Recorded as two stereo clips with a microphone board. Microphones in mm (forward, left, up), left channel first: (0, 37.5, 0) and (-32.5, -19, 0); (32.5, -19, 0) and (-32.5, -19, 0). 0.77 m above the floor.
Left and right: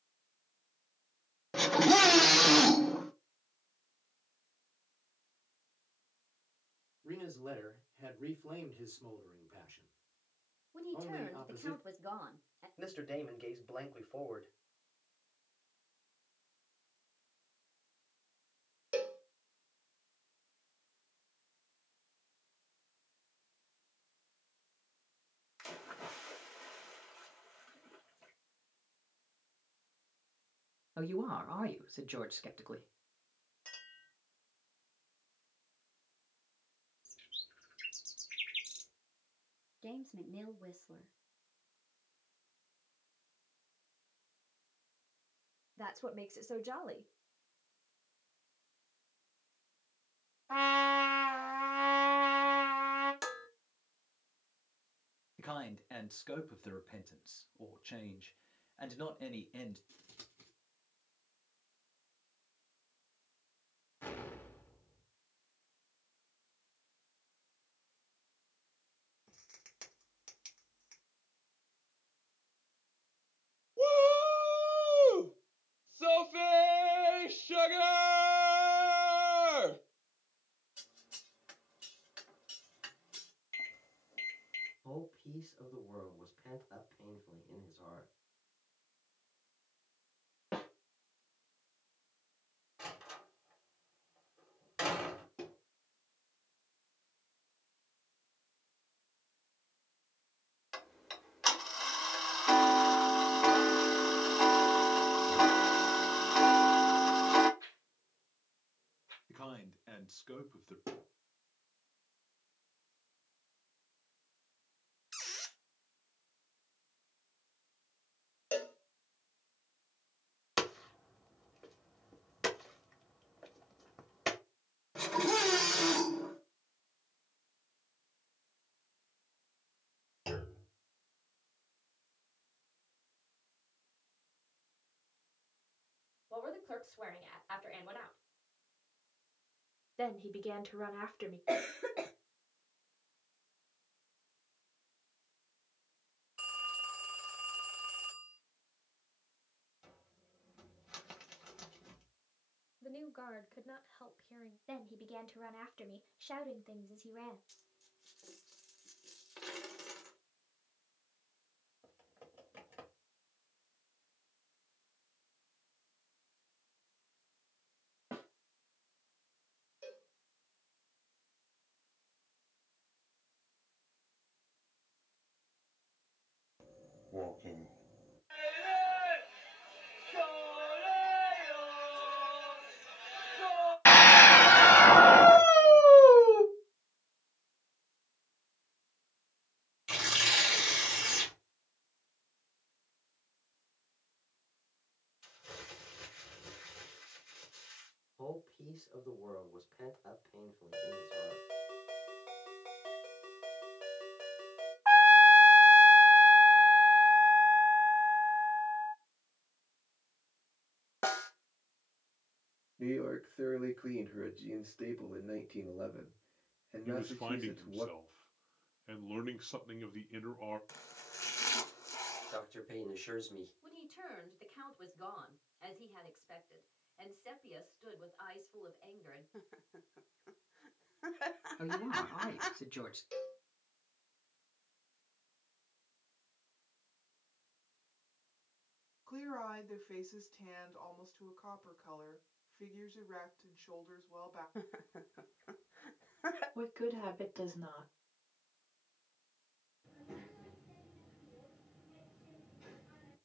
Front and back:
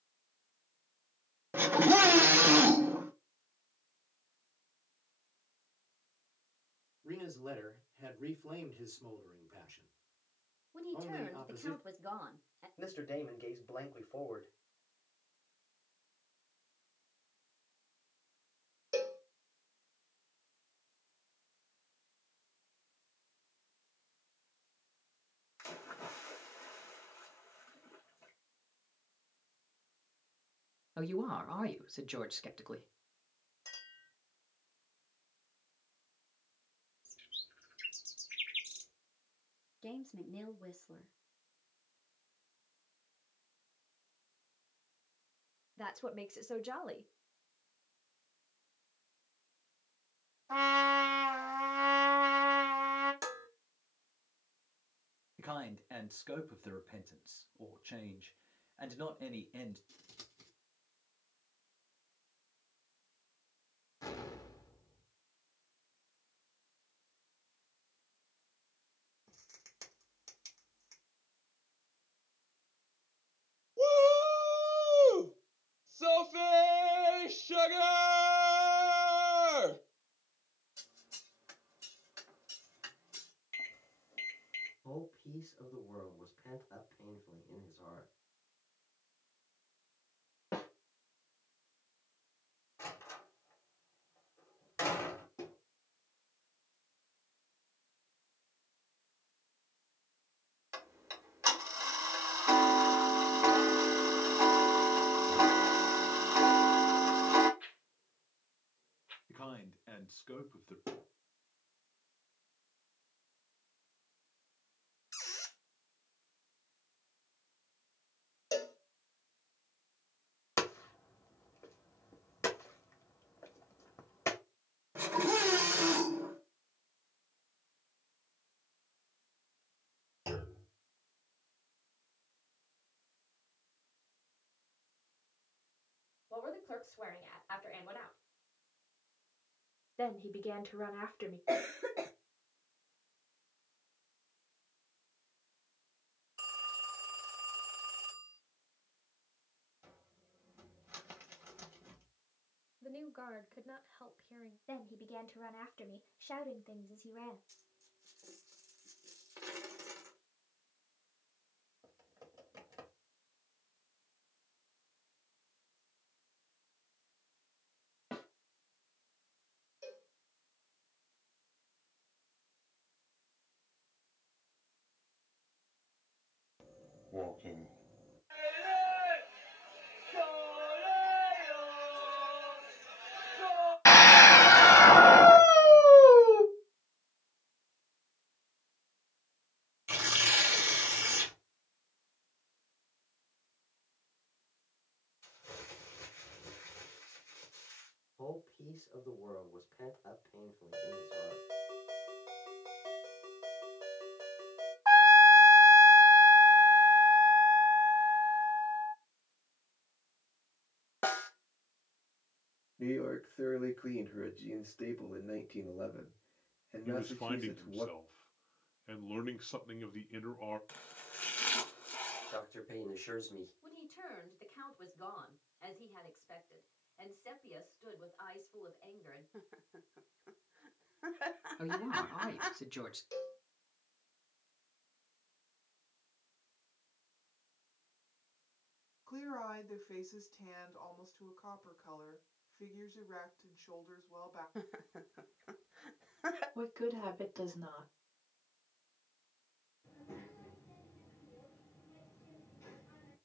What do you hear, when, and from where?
1.5 s a scream: 145° left, 0.6 m
7.0 s a man speaking: 160° right, 1.9 m
10.7 s a woman speaking: 145° right, 0.8 m
12.8 s a man speaking: 30° right, 3 m
18.9 s a cowbell: straight behind, 0.6 m
25.6 s a splash: 30° right, 1.6 m
31.0 s a woman speaking: 115° right, 0.8 m
33.6 s a clink: 10° right, 2.5 m
37.0 s a bird: 170° right, 1.1 m
39.8 s a woman speaking: 70° right, 1.0 m
45.8 s a woman speaking: 105° right, 0.6 m
50.5 s a trumpet: 175° right, 2.5 m
53.2 s dishes clattering: 155° left, 0.8 m
55.4 s a man speaking: 130° left, 0.9 m
59.9 s scissors: 170° right, 1.2 m
64.0 s an explosion: 5° left, 0.6 m
69.3 s a crack: 170° left, 1.5 m
73.8 s a shout: 170° right, 0.6 m
80.8 s scissors: 170° left, 2 m
83.5 s a microwave: 35° left, 0.6 m
84.8 s a man speaking: 50° right, 2.5 m
90.5 s a snare drum: 20° right, 1.3 m
92.8 s a door slam: 40° right, 3 m
95.4 s a thud: 15° right, 2.5 m
100.7 s ticking: 150° left, 0.9 m
107.6 s a whoosh: 115° right, 1.0 m
109.3 s a man speaking: 45° right, 0.7 m
110.9 s a thud: 145° right, 1.2 m
115.1 s a squeak: 30° right, 0.5 m
118.5 s a cowbell: straight ahead, 0.6 m
120.6 s hammering: 30° right, 0.8 m
125.0 s a scream: 150° left, 1.9 m
130.3 s a clunk: 155° left, 2 m
136.3 s a woman speaking: 35° right, 3 m
140.0 s a woman speaking: 35° right, 1.4 m
141.5 s a cough: 175° left, 0.7 m
146.4 s a phone ringing: 165° left, 1.9 m
149.8 s a cupboard door: 165° left, 1.0 m
152.8 s a woman speaking: 130° left, 0.8 m
154.7 s a woman speaking: 45° right, 1.0 m
157.5 s a dropped coin: 155° left, 0.9 m
161.8 s typing on a keyboard: 175° right, 1.2 m
168.1 s a snare drum: 90° right, 1.3 m
169.8 s a cowbell: 170° right, 2 m
176.6 s footsteps: 90° right, 1.3 m; by 178.2 s 135° right, 1.5 m
178.3 s singing: 160° left, 1.0 m
183.8 s a scream: 20° left, 0.8 m
189.9 s tearing paper: 165° left, 1.6 m
195.2 s crumpling: 35° right, 3 m
198.2 s a man speaking: 40° right, 2.0 m
200.7 s a ringtone: 165° left, 1.7 m
204.8 s a trumpet: 165° right, 0.8 m
211.0 s a snare drum: 40° left, 0.7 m
212.8 s a man speaking: 55° right, 1.1 m
216.8 s a man speaking: 60° right, 0.5 m
220.7 s chopping: 55° left, 0.6 m
222.3 s a man speaking: 25° right, 2.5 m
223.6 s a woman speaking: 50° right, 2.5 m
229.3 s laughter: 140° left, 0.6 m
231.6 s a woman speaking: 95° left, 1.1 m
233.1 s a cowbell: 10° right, 0.6 m
239.1 s a woman speaking: 15° right, 1.9 m
244.6 s laughter: 105° left, 0.7 m
246.6 s a woman speaking: 165° right, 1.6 m
249.8 s a child speaking: 35° right, 1.9 m